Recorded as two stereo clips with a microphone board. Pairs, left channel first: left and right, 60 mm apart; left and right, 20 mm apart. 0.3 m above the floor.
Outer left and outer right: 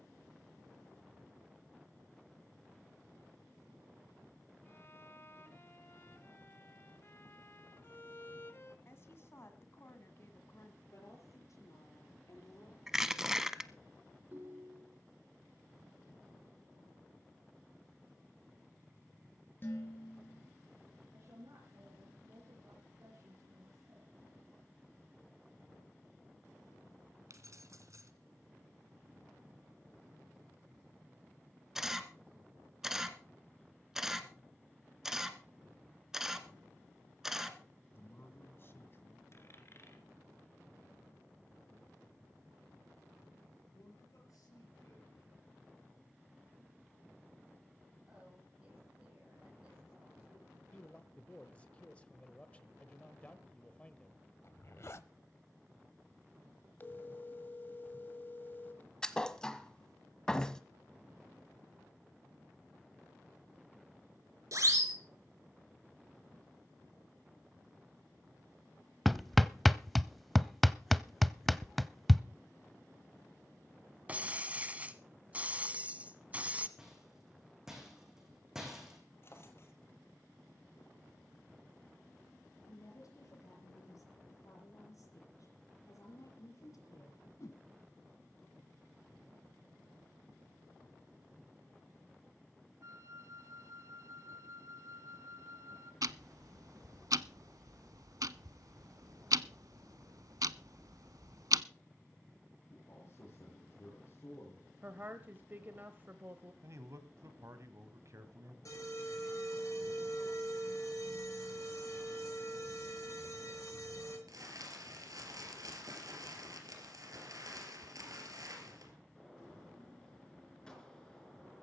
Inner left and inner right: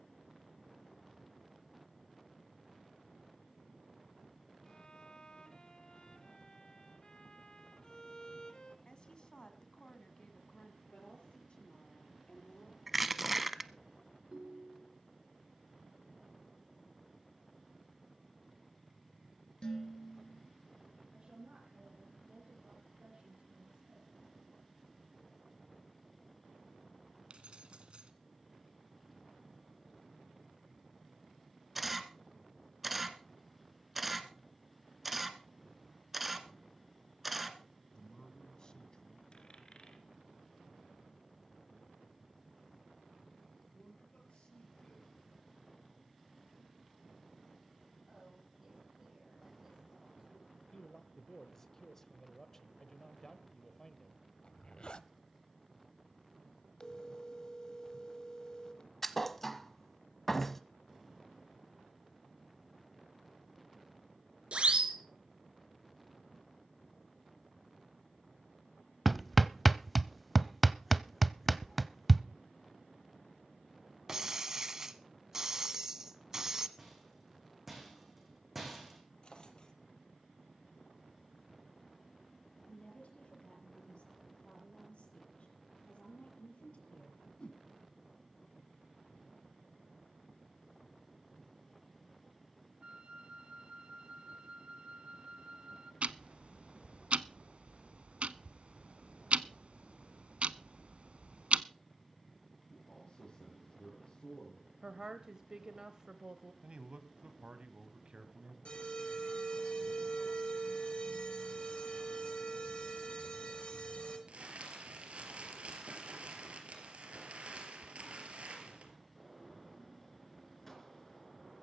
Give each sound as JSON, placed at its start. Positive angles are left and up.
{"t": 4.7, "sound": "a violin", "side_deg": 40, "distance_m": 1.4}
{"t": 8.8, "sound": "a woman speaking", "side_deg": 45, "distance_m": 2.5}
{"t": 10.9, "sound": "a woman speaking", "side_deg": 60, "distance_m": 8.5}
{"t": 12.9, "sound": "crushing", "side_deg": -10, "distance_m": 0.8}
{"t": 14.3, "sound": "a ringtone", "side_deg": -35, "distance_m": 1.0}
{"t": 19.6, "sound": "dishes clattering", "side_deg": 40, "distance_m": 4.0}
{"t": 21.1, "sound": "a woman speaking", "side_deg": -65, "distance_m": 5.0}
{"t": 27.3, "sound": "keys jangling", "side_deg": -60, "distance_m": 1.7}
{"t": 31.8, "sound": "a camera shutter", "side_deg": -5, "distance_m": 1.6}
{"t": 37.9, "sound": "a man speaking", "side_deg": 40, "distance_m": 2.0}
{"t": 39.3, "sound": "a dropped coin", "side_deg": 45, "distance_m": 2.0}
{"t": 43.7, "sound": "a man speaking", "side_deg": 70, "distance_m": 5.0}
{"t": 48.1, "sound": "a woman speaking", "side_deg": -20, "distance_m": 9.5}
{"t": 50.7, "sound": "a man speaking", "side_deg": 20, "distance_m": 1.0}
{"t": 54.4, "sound": "a zipper", "side_deg": 50, "distance_m": 0.8}
{"t": 56.8, "sound": "a phone ringing", "side_deg": 35, "distance_m": 1.2}
{"t": 59.0, "sound": "a thud", "side_deg": 10, "distance_m": 1.0}
{"t": 64.5, "sound": "a siren", "side_deg": -65, "distance_m": 4.0}
{"t": 69.0, "sound": "hammering", "side_deg": 0, "distance_m": 0.5}
{"t": 74.1, "sound": "breaking glass", "side_deg": -25, "distance_m": 1.1}
{"t": 76.8, "sound": "a rattle", "side_deg": -10, "distance_m": 4.5}
{"t": 79.2, "sound": "a drawer", "side_deg": 45, "distance_m": 2.0}
{"t": 82.7, "sound": "a woman speaking", "side_deg": 70, "distance_m": 5.5}
{"t": 87.4, "sound": "a whoosh", "side_deg": 60, "distance_m": 0.7}
{"t": 92.8, "sound": "a flute", "side_deg": -60, "distance_m": 1.1}
{"t": 96.0, "sound": "ticking", "side_deg": -80, "distance_m": 0.5}
{"t": 102.7, "sound": "a man speaking", "side_deg": 50, "distance_m": 7.5}
{"t": 104.8, "sound": "a woman speaking", "side_deg": -35, "distance_m": 1.0}
{"t": 106.6, "sound": "a man speaking", "side_deg": -55, "distance_m": 1.7}
{"t": 108.7, "sound": "an alarm", "side_deg": 65, "distance_m": 7.0}
{"t": 114.3, "sound": "crumpling", "side_deg": -75, "distance_m": 3.5}
{"t": 119.2, "sound": "a gunshot", "side_deg": 15, "distance_m": 4.0}